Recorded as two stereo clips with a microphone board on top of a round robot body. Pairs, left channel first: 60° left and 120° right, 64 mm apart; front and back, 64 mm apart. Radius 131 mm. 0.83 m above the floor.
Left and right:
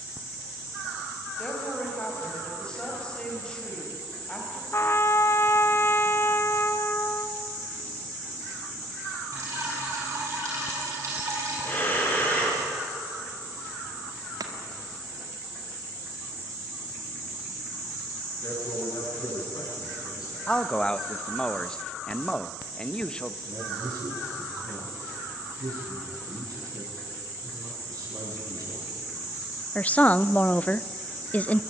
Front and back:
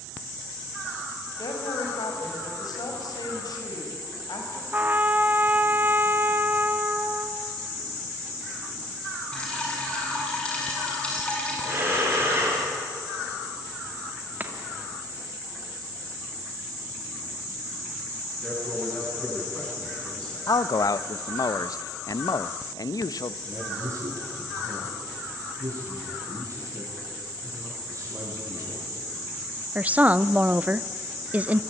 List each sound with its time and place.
1.4 s a woman speaking: 20° right, 5.5 m
4.7 s a trumpet: 115° left, 0.8 m
9.3 s dripping: 75° right, 7.5 m
11.6 s breathing: 120° left, 5.5 m
14.4 s chopping: 120° right, 2.5 m
18.4 s a man speaking: 75° left, 10 m
20.5 s a man speaking: 15° right, 0.8 m
23.4 s a man speaking: 140° right, 9.5 m
29.8 s a woman speaking: 120° left, 0.6 m